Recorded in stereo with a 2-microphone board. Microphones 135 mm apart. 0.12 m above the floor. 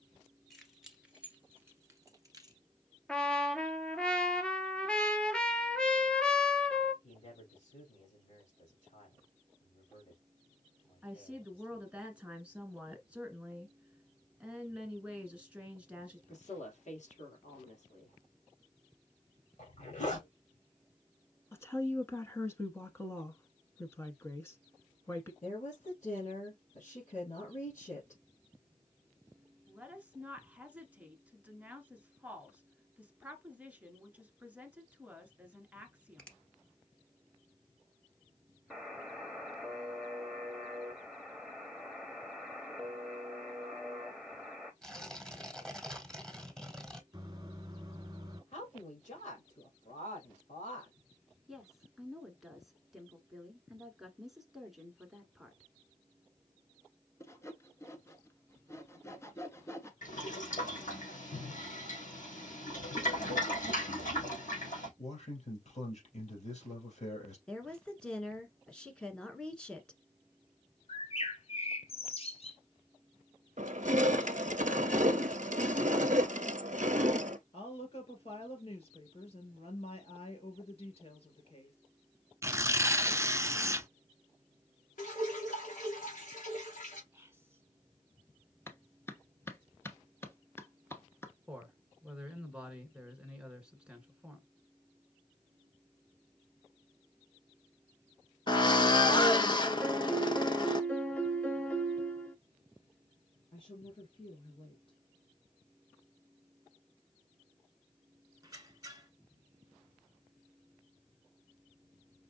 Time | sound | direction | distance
0.5 | keys jangling | centre (ahead or behind) | 1.5 m
3.1 | a trumpet | 5° left (ahead or behind) | 0.6 m
7.0 | a man speaking | 65° left (ahead or behind) | 4 m
11.0 | a woman speaking | 10° right (ahead or behind) | 1.6 m
16.3 | a woman speaking | 65° left (ahead or behind) | 2.5 m
19.6 | a zipper | 65° left (ahead or behind) | 3.5 m
21.5 | a woman speaking | 20° left (ahead or behind) | 1.0 m
25.4 | a woman speaking | 70° left (ahead or behind) | 3.5 m
29.7 | a woman speaking | 10° right (ahead or behind) | 1.3 m
36.2 | a finger snap | 5° left (ahead or behind) | 1.2 m
38.7 | a buzzer | centre (ahead or behind) | 0.9 m
44.8 | tearing paper | centre (ahead or behind) | 1.4 m
47.1 | a microwave | 30° right (ahead or behind) | 1.4 m
48.5 | a woman speaking | 60° left (ahead or behind) | 3.5 m
51.5 | a woman speaking | centre (ahead or behind) | 1.2 m
57.2 | sawing | 20° left (ahead or behind) | 0.7 m
60.0 | boiling | 75° left (ahead or behind) | 3.5 m
65.0 | a man speaking | 60° left (ahead or behind) | 3.5 m
67.5 | a woman speaking | 5° left (ahead or behind) | 1.1 m
70.9 | a bird | 50° left (ahead or behind) | 1.2 m
73.6 | crushing | 65° right (ahead or behind) | 0.6 m
77.5 | a woman speaking | 45° left (ahead or behind) | 2 m
82.4 | tearing paper | 20° right (ahead or behind) | 0.5 m
85.0 | dripping | 75° left (ahead or behind) | 2.5 m
87.1 | whispering | 20° right (ahead or behind) | 1.1 m
88.7 | a clap | 20° left (ahead or behind) | 1.2 m
91.5 | a man speaking | 10° right (ahead or behind) | 1.2 m
98.5 | a drill | 35° left (ahead or behind) | 0.5 m
99.8 | a piano | 10° left (ahead or behind) | 0.6 m
103.5 | a woman speaking | 40° left (ahead or behind) | 1.7 m
108.4 | a squeak | 25° right (ahead or behind) | 1.1 m